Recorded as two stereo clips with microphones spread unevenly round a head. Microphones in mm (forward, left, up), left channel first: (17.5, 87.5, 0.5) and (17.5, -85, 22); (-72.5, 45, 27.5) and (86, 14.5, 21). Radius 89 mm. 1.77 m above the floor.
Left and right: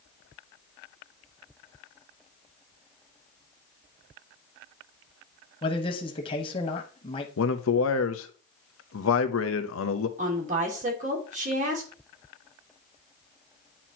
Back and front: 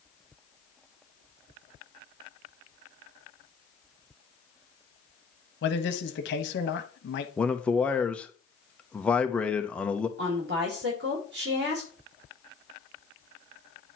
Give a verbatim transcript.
Whether this is the case or not might... One of the wires vibrated on a... On the bicycle, she asked?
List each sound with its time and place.
5.6 s a man speaking: 155° left, 1.1 m
7.4 s a man speaking: 85° left, 0.9 m
10.2 s a woman speaking: 45° right, 2.5 m